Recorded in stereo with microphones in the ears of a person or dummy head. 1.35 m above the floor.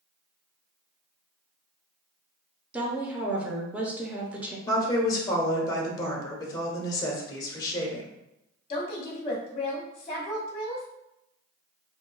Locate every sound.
2.7 s a woman speaking: 15° right (ahead or behind), 0.7 m
4.7 s a woman speaking: 10° left (ahead or behind), 1.0 m
8.7 s a woman speaking: 20° left (ahead or behind), 1.2 m